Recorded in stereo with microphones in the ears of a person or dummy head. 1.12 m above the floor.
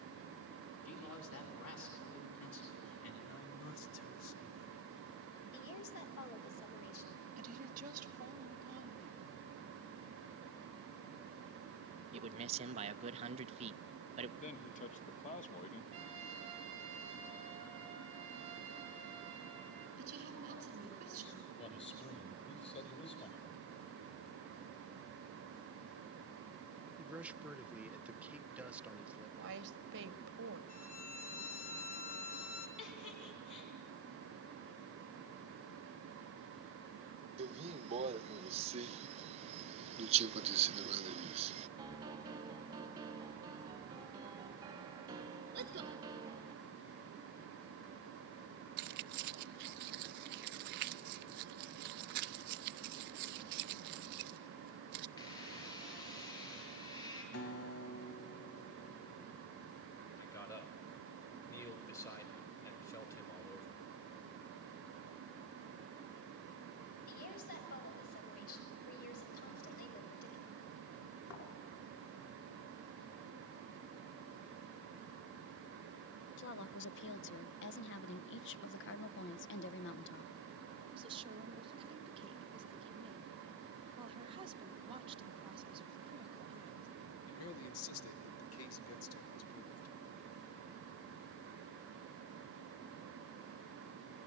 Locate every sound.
0.8 s a man speaking: 65° left (ahead or behind), 8.5 m
3.2 s a man speaking: 65° left (ahead or behind), 1.5 m
5.5 s a woman speaking: 70° left (ahead or behind), 3 m
7.4 s a woman speaking: 45° right (ahead or behind), 2 m
12.1 s a man speaking: 35° right (ahead or behind), 1.0 m
14.4 s a man speaking: 35° left (ahead or behind), 1.5 m
15.9 s a trumpet: 35° right (ahead or behind), 7 m
20.0 s a woman speaking: 45° right (ahead or behind), 9 m
21.6 s a man speaking: 35° left (ahead or behind), 6 m
27.0 s a man speaking: 5° right (ahead or behind), 0.7 m
29.4 s a woman speaking: 65° right (ahead or behind), 1.8 m
30.7 s a violin: 75° left (ahead or behind), 3 m
32.8 s a giggle: 65° left (ahead or behind), 4 m
37.4 s a man speaking: 35° right (ahead or behind), 0.6 m
41.8 s a piano: 20° right (ahead or behind), 0.7 m
45.5 s a woman speaking: 55° right (ahead or behind), 1.7 m
48.8 s keys jangling: 60° right (ahead or behind), 0.5 m
55.2 s a squeak: 25° left (ahead or behind), 9 m
57.3 s a guitar: 65° left (ahead or behind), 1.4 m
60.2 s a man speaking: 20° left (ahead or behind), 4.5 m
67.1 s a woman speaking: 50° left (ahead or behind), 7.5 m
71.3 s a thud: 55° left (ahead or behind), 6 m
76.4 s a woman speaking: 55° left (ahead or behind), 0.9 m
80.9 s a woman speaking: 25° right (ahead or behind), 1.4 m
87.2 s a man speaking: 70° left (ahead or behind), 2 m